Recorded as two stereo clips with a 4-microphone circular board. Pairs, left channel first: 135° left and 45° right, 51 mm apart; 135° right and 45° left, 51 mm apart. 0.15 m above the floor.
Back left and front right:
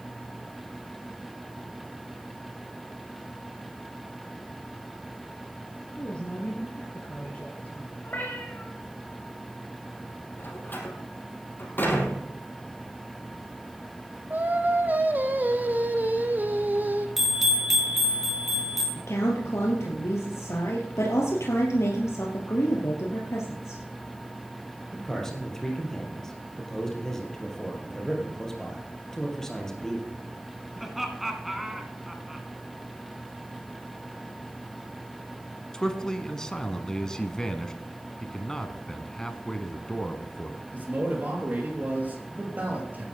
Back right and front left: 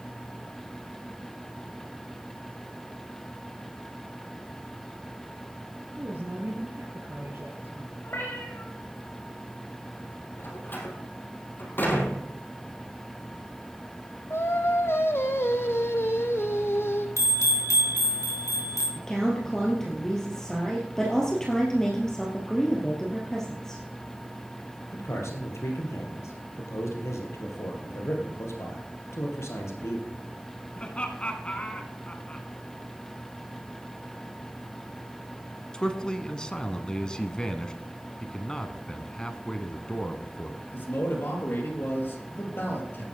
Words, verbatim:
Count clung to Lisa's side, but also tried to make himself agreeable to her presence. Carson and three companions proposed a visit to a fort at the river close by to look for signs of beaver. Swiftly and silently as he vanished, he could not have been halfway to the door of the fort. His mode of operating was the ballot count.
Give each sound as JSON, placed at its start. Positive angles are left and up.
{"t": 6.0, "sound": "a woman speaking", "azimuth_deg": 75, "distance_m": 3.0}
{"t": 8.0, "sound": "a cat meowing", "azimuth_deg": -175, "distance_m": 6.5}
{"t": 10.4, "sound": "a door slam", "azimuth_deg": 180, "distance_m": 4.5}
{"t": 14.3, "sound": "singing", "azimuth_deg": -100, "distance_m": 1.3}
{"t": 17.2, "sound": "a bell", "azimuth_deg": -130, "distance_m": 3.0}
{"t": 18.9, "sound": "a woman speaking", "azimuth_deg": 145, "distance_m": 3.0}
{"t": 24.9, "sound": "a man speaking", "azimuth_deg": -145, "distance_m": 3.5}
{"t": 30.8, "sound": "laughter", "azimuth_deg": -125, "distance_m": 1.7}
{"t": 35.7, "sound": "a man speaking", "azimuth_deg": -175, "distance_m": 1.2}
{"t": 40.7, "sound": "a man speaking", "azimuth_deg": -95, "distance_m": 4.5}